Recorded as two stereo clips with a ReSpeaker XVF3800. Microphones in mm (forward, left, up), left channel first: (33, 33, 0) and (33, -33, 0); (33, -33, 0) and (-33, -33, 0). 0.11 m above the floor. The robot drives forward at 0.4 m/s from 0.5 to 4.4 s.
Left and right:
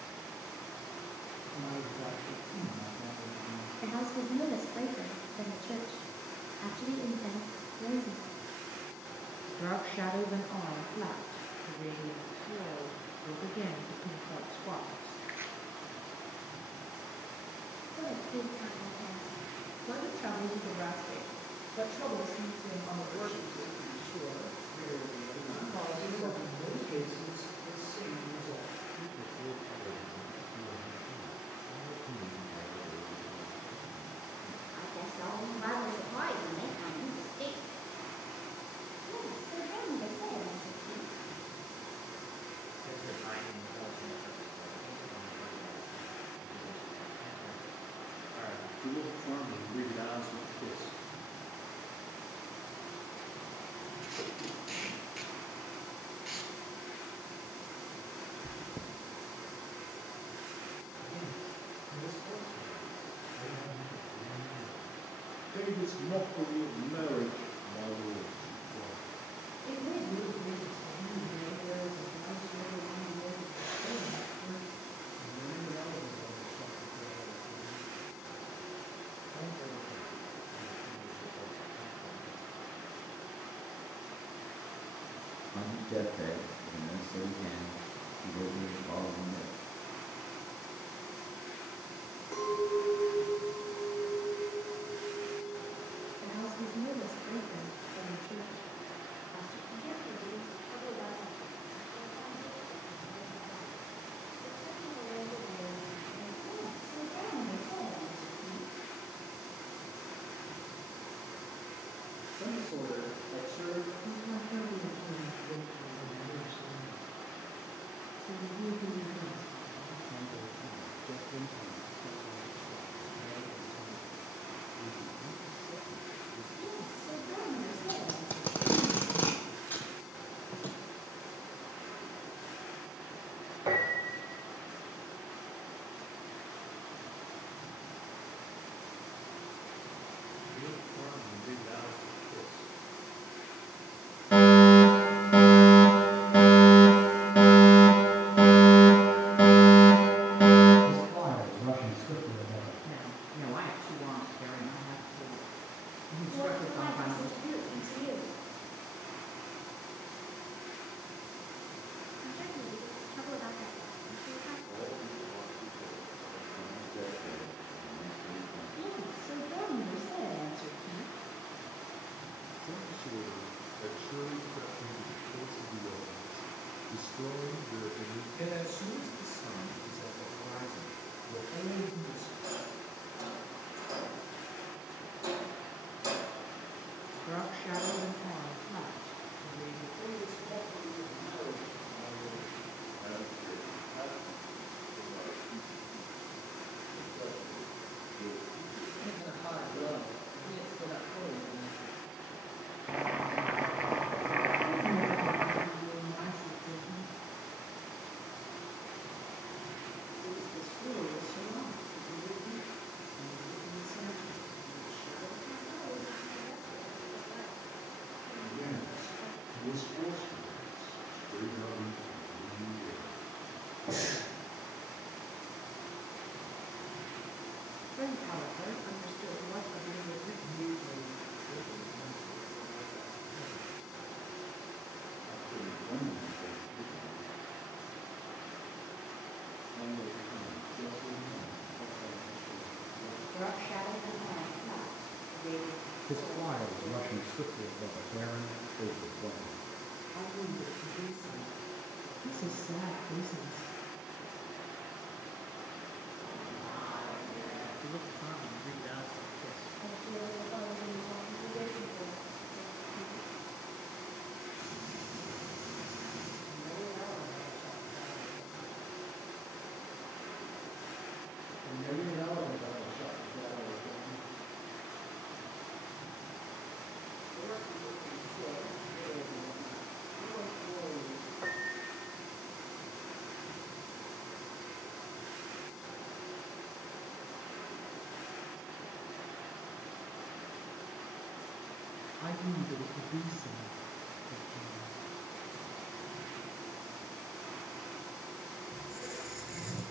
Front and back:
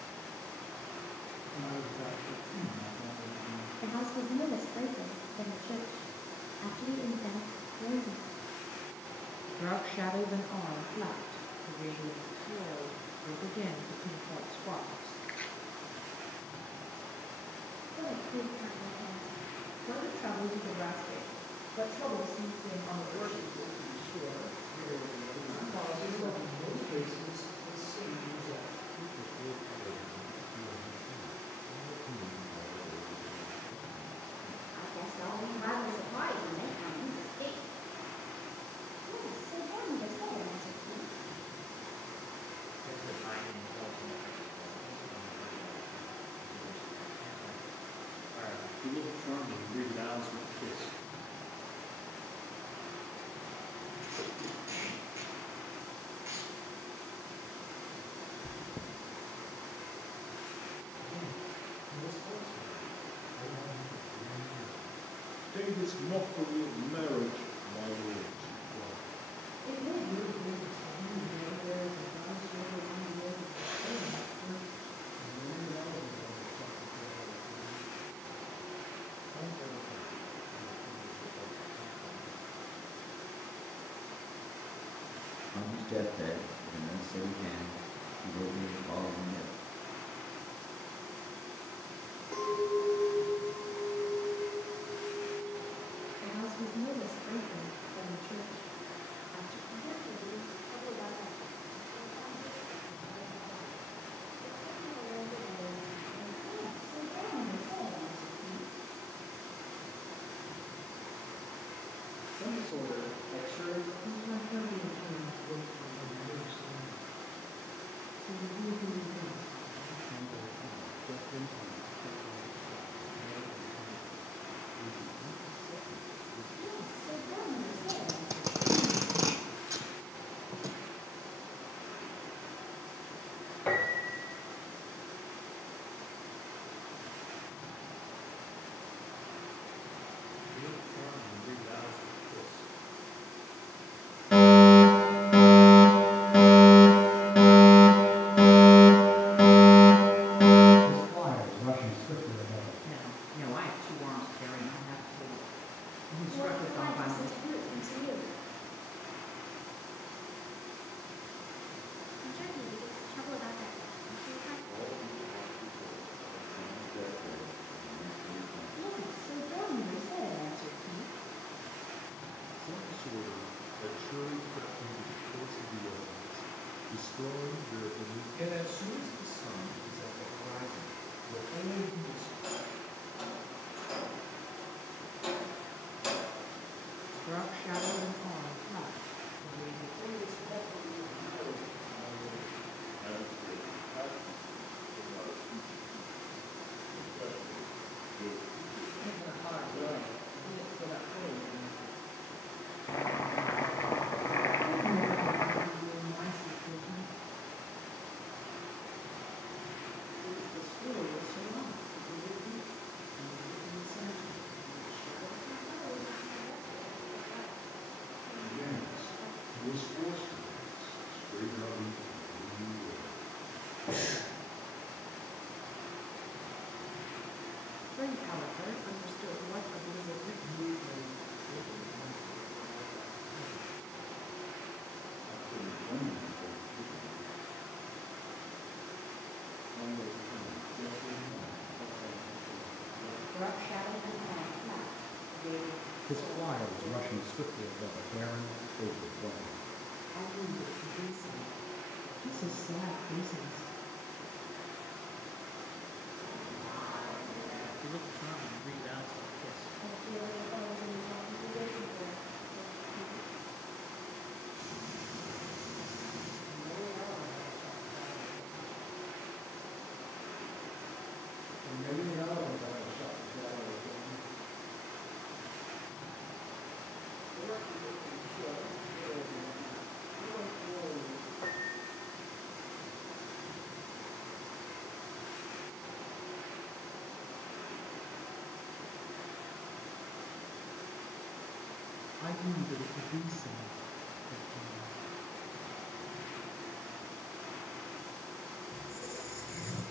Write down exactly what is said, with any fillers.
The house was no less fragrant than the church, actually in fact rosy. Dark shadows and all flapped, the radiant swirls broke again to pinpoint sparks. What a big capital house. Quite a travel to the last day, but trouble sneaks in on the work. To be sure, rarely anyone calls in most cases the same result. I guess I'll be rather surprised when they come in to speak. Yes, so tell me they say, Mister Keith. Justifying themselves in their personality and personality position of camera. Or you look charming, breathe vows with a kiss. Again, he was faltering. I am the dreamer. Pay this mockery of marriage, my lord, she cried. It may be a bit strange that there is a guy straight along the edge of the stone, but many thousands have the shock of travel like one. Don't ever fancy you distinguish yourself in contests. On his deathbed, with an unsteady hand, he wrote me the following letter. The house was no less fragrant than the church. After Jennifer begins to trouble about Edward, and she'll find Joseph concealing her body. She'll send him a random note and say, yes, so tell me they say, Mister Keith. Some disorder, texture, which I can't even turn what was on the nerves around. So you do believe in us, huh? My old friend, just in time to catch on to storms that never intended for us. We begin to second your belief. Yes, so tell me they say, Mister Keith. You look charming, breathe vows with a kiss. Angelina begins to trouble about Edward, and she'll find... All these remarkable words are on his deathbed with an unsteady hand. Yes, so tell me they say, answered Keith. Some disorder had surely crept into the course of the elements, destroying their beneficence. Yet as soon as the sun is at the horizon, the whole hemisphere. Dark shadows and all flapped, the radiant... Pay this mockery of marriage, my lord. I am afraid the past Keith was not a future Keith. The question is, will the future... It had been a hard blow, and he had stood up fully against it. Nicer person. It is the scroll Sarah, the Great Deal, and was written in Sanskrit, and its shadow. My mother was not fantastic as it was right. She was dance. He was forced to dance, straight out into the gloomy world. Frank, however, understood what of what is it written. He had written the answer to the hard asked puzzle. After the plan was written, on the pen, just in time, touched on his shoulder. Dark shadows and all flapped, the radiant. His fly was rushing swiftly above a barren, open plain. Edward looked dizzy. Just a sad faces. You look charming, breathe vows with a kiss. And if she ever so far as when we talk Mister Grayson for it, so complicated. Many hours have the shock of travel like one. And many hours have the shock of travel like one. The workpeople, to be sure, rarely if not, grow up oily. I knew that it would be so, said John.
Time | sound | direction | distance
1.5 | a man speaking | 35° right | 3 m
3.8 | a woman speaking | 5° right | 2.5 m
9.5 | a woman speaking | 50° left | 1.1 m
15.2 | chopping | 60° right | 0.7 m
18.0 | a woman speaking | 165° left | 2.5 m
19.9 | a woman speaking | straight ahead | 1.8 m
23.1 | a man speaking | 140° left | 1.4 m
25.3 | a man speaking | 155° right | 5 m
29.0 | a man speaking | 70° right | 1.7 m
34.7 | a woman speaking | 15° left | 2.0 m
39.1 | a woman speaking | 155° left | 2.5 m
42.9 | a man speaking | 40° right | 2 m
48.8 | a man speaking | 100° left | 1.4 m
54.0 | tape being pulled | 175° right | 1.3 m
58.4 | chewing | 40° right | 1.3 m
61.0 | a man speaking | 125° right | 3.5 m
65.5 | a man speaking | 100° left | 1.4 m
69.6 | a woman speaking | 170° right | 4 m
73.5 | a whoosh | 130° left | 1.9 m
75.2 | a man speaking | 25° right | 1.4 m
79.3 | a man speaking | 130° left | 2 m
85.5 | a man speaking | 80° left | 1.5 m
92.3 | a clink | 70° left | 1.0 m
96.2 | a woman speaking | 85° right | 2.5 m
99.7 | a woman speaking | 10° right | 2 m
106.4 | a woman speaking | 165° left | 2.5 m
112.3 | a man speaking | 75° right | 3 m
114.0 | a woman speaking | 125° right | 3 m
120.1 | a man speaking | 155° right | 1.3 m
124.8 | a man speaking | 40° right | 1.4 m
126.6 | a woman speaking | 165° right | 1.8 m
127.9 | tape being pulled | 150° left | 0.8 m
133.7 | a piano | 70° right | 1.2 m
140.5 | a man speaking | 25° right | 2.5 m
144.3 | a fire alarm | 65° left | 2 m
150.9 | a man speaking | 65° right | 4 m
152.8 | a woman speaking | 60° right | 1.4 m
156.3 | a woman speaking | 30° right | 2.5 m
162.2 | a woman speaking | 80° right | 1.2 m
164.7 | a man speaking | 165° right | 1.9 m
166.6 | a man speaking | 15° left | 2 m
168.8 | a woman speaking | 15° left | 1.7 m
172.6 | a man speaking | 50° right | 1.3 m
178.3 | a man speaking | 125° left | 2.5 m
182.4 | a rattle | 100° right | 2.5 m
187.1 | a woman speaking | 155° left | 1.2 m
190.0 | a man speaking | 175° right | 4 m
192.9 | a man speaking | 115° right | 3 m
198.9 | a man speaking | 5° right | 2 m
202.9 | boiling | 25° right | 0.6 m
204.7 | a woman speaking | 150° left | 2.5 m
210.2 | a man speaking | 35° left | 1.9 m
215.4 | a woman speaking | 155° right | 4.5 m
218.4 | a man speaking | 70° right | 3.5 m
223.9 | breathing | 65° right | 2.5 m
228.0 | a woman speaking | 70° right | 1.3 m
230.4 | a man speaking | 170° left | 1.7 m
235.3 | a man speaking | 170° left | 4 m
239.7 | a man speaking | 165° left | 3 m
243.2 | a woman speaking | 150° left | 2.0 m
246.1 | a man speaking | 60° right | 1.2 m
250.1 | a woman speaking | 25° right | 2.5 m
252.2 | a woman speaking | 45° left | 1.3 m
256.2 | singing | 155° right | 1.9 m
257.8 | a man speaking | 120° left | 1.1 m
259.8 | a woman speaking | 170° left | 4 m
264.6 | frying | 150° right | 4 m
266.5 | a man speaking | 150° left | 3.5 m
271.6 | a man speaking | 165° left | 2 m
277.4 | a man speaking | 115° right | 1.6 m
281.4 | a piano | 10° right | 0.8 m
292.2 | a woman speaking | 65° right | 1.1 m
298.7 | a squeak | 10° right | 1.2 m